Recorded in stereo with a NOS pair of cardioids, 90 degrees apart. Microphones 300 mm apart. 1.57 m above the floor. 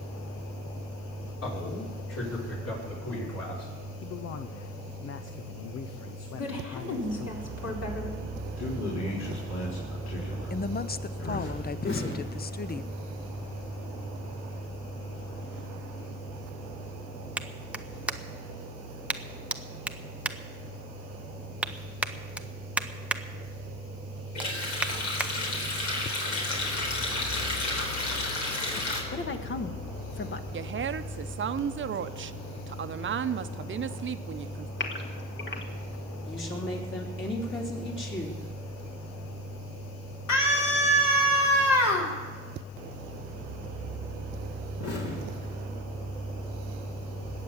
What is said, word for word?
Oh, Trigger picked up the Puya glass. He belonged there, masculine and refrain swept. Good heavens, yes, poor Beverly. Due to the anxious plans in particular. In the months that followed, I visited the studio. Where did I come? For what? You heard the sounds of roach. The other man must have been asleep when you come. You shall make them any present you choose. Ah!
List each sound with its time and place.
1.4 s a man speaking: 55° left, 5.5 m
4.0 s a man speaking: 60° left, 0.8 m
6.3 s a woman speaking: 55° left, 4 m
8.6 s a man speaking: 60° left, 4 m
10.5 s a woman speaking: 30° left, 0.8 m
11.8 s an explosion: 40° left, 2.0 m
17.4 s a clap: 5° right, 0.8 m
24.4 s a running tap: 65° left, 4 m
29.1 s a woman speaking: 40° left, 1.4 m
30.5 s a woman speaking: 40° right, 0.9 m
34.8 s a gasp: 40° left, 1.9 m
36.2 s a woman speaking: 40° left, 4 m
40.3 s a scream: 60° left, 5 m
44.8 s an explosion: 50° left, 3 m